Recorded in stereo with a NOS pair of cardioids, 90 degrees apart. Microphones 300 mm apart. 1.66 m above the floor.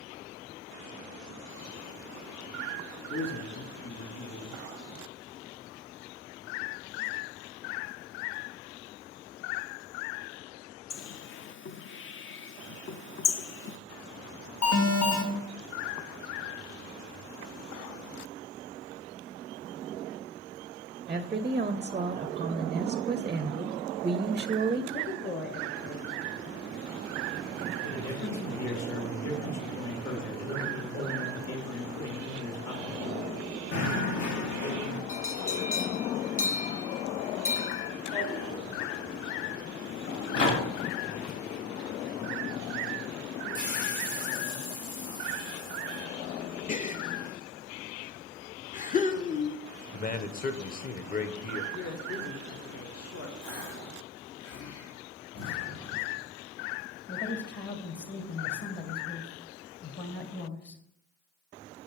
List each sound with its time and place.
3.1 s a man speaking: 40° left, 2.5 m
10.9 s a bird: 40° left, 0.6 m
14.6 s an alarm: 50° left, 2.5 m
21.1 s a woman speaking: 25° right, 0.5 m
24.9 s a woman speaking: 30° left, 1.1 m
27.8 s a man speaking: 60° left, 3.5 m
33.7 s knocking: 65° left, 1.8 m
35.1 s a bell: 25° left, 1.5 m
38.1 s a drawer: 45° left, 3 m
43.5 s a hiss: 35° left, 3.5 m
46.7 s a gasp: 25° left, 0.7 m
49.9 s a man speaking: 30° left, 1.0 m
51.7 s a man speaking: 50° left, 1.4 m
53.4 s a gasp: 60° left, 1.4 m
55.3 s an explosion: 50° left, 3.5 m
57.1 s a woman speaking: 35° left, 1.6 m